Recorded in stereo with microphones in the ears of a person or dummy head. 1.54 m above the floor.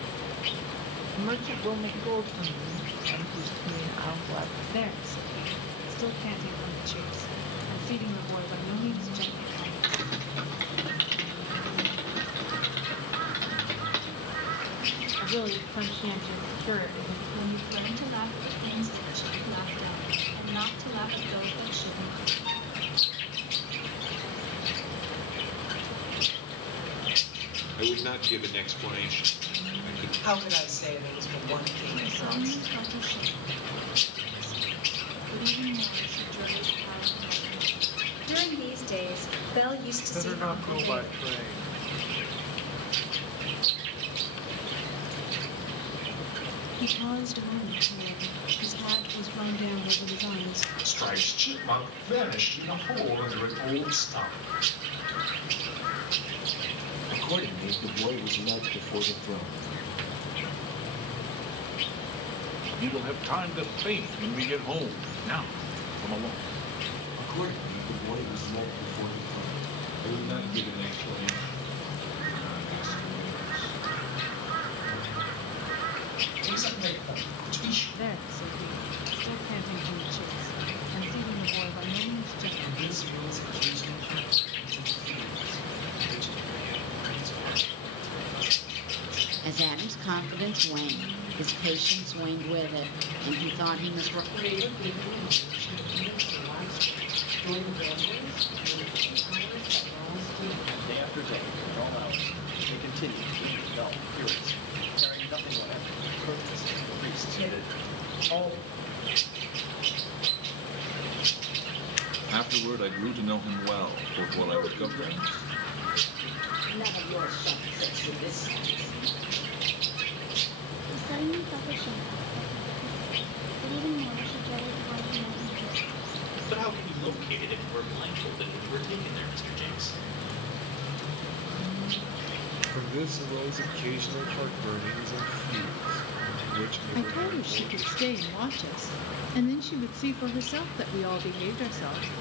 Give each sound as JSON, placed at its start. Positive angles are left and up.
{"t": 1.2, "sound": "a woman speaking", "side_deg": -25, "distance_m": 1.1}
{"t": 4.7, "sound": "a woman speaking", "side_deg": 85, "distance_m": 2.0}
{"t": 9.8, "sound": "typing on a keyboard", "side_deg": -15, "distance_m": 1.4}
{"t": 15.2, "sound": "a woman speaking", "side_deg": 30, "distance_m": 3.0}
{"t": 17.3, "sound": "a woman speaking", "side_deg": -70, "distance_m": 1.7}
{"t": 22.4, "sound": "a violin", "side_deg": 65, "distance_m": 4.5}
{"t": 27.8, "sound": "a man speaking", "side_deg": 50, "distance_m": 4.0}
{"t": 30.2, "sound": "a woman speaking", "side_deg": 85, "distance_m": 5.5}
{"t": 32.0, "sound": "a woman speaking", "side_deg": -60, "distance_m": 0.7}
{"t": 38.3, "sound": "a woman speaking", "side_deg": 75, "distance_m": 4.0}
{"t": 40.1, "sound": "a man speaking", "side_deg": 0, "distance_m": 1.9}
{"t": 46.8, "sound": "a woman speaking", "side_deg": 85, "distance_m": 1.9}
{"t": 50.9, "sound": "a man speaking", "side_deg": 75, "distance_m": 10.0}
{"t": 57.1, "sound": "a man speaking", "side_deg": 60, "distance_m": 2.5}
{"t": 62.8, "sound": "a man speaking", "side_deg": -5, "distance_m": 1.9}
{"t": 67.2, "sound": "a man speaking", "side_deg": 80, "distance_m": 5.0}
{"t": 70.0, "sound": "a man speaking", "side_deg": 65, "distance_m": 4.0}
{"t": 76.5, "sound": "a man speaking", "side_deg": 60, "distance_m": 10.0}
{"t": 78.0, "sound": "a woman speaking", "side_deg": 65, "distance_m": 1.1}
{"t": 82.6, "sound": "a man speaking", "side_deg": 65, "distance_m": 9.5}
{"t": 89.4, "sound": "a woman speaking", "side_deg": -65, "distance_m": 1.2}
{"t": 94.3, "sound": "a woman speaking", "side_deg": 75, "distance_m": 6.5}
{"t": 100.9, "sound": "a man speaking", "side_deg": 75, "distance_m": 3.0}
{"t": 107.4, "sound": "a woman speaking", "side_deg": 80, "distance_m": 6.5}
{"t": 112.3, "sound": "a man speaking", "side_deg": -65, "distance_m": 1.3}
{"t": 114.3, "sound": "a man speaking", "side_deg": 80, "distance_m": 3.0}
{"t": 120.9, "sound": "a woman speaking", "side_deg": -20, "distance_m": 0.7}
{"t": 126.5, "sound": "a man speaking", "side_deg": 70, "distance_m": 6.0}
{"t": 132.8, "sound": "a man speaking", "side_deg": -40, "distance_m": 1.2}
{"t": 136.9, "sound": "a woman speaking", "side_deg": 55, "distance_m": 0.8}